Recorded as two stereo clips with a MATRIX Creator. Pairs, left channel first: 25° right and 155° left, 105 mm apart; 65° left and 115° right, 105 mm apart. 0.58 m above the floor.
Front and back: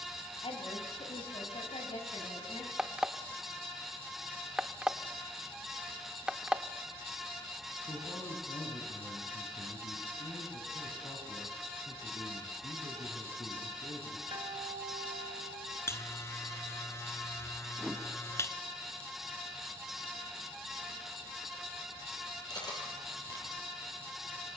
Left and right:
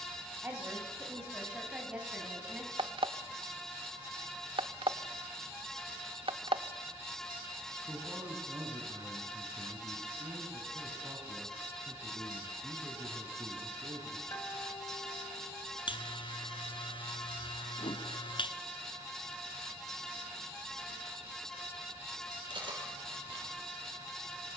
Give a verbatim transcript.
Edwards to insert the fabric compartment. So far it sounds like the right system will be extremely successful software, considering these are good enough to control.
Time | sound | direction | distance
0.4 | a woman speaking | 45° right | 4.5 m
2.8 | an alarm clock | 125° right | 0.9 m
7.9 | a man speaking | 50° right | 4 m
14.3 | a guitar | 130° left | 4 m
15.9 | a buzzer | 40° left | 1.1 m
17.8 | a whoosh | 70° left | 1.3 m
22.5 | cutlery clinking | 70° right | 8.5 m